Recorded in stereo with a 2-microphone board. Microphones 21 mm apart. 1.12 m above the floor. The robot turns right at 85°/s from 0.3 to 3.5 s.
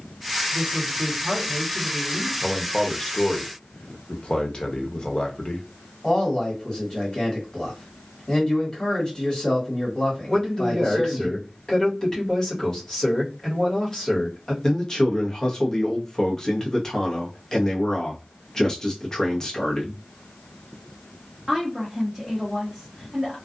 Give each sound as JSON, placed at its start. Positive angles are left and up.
{"t": 0.5, "sound": "a woman speaking", "azimuth_deg": -60, "distance_m": 1.2}
{"t": 2.4, "sound": "a man speaking", "azimuth_deg": -20, "distance_m": 0.7}
{"t": 6.0, "sound": "a man speaking", "side_deg": 25, "distance_m": 1.7}
{"t": 10.3, "sound": "a man speaking", "side_deg": 30, "distance_m": 1.4}
{"t": 14.6, "sound": "a man speaking", "side_deg": 30, "distance_m": 0.9}
{"t": 21.5, "sound": "a woman speaking", "side_deg": -10, "distance_m": 0.9}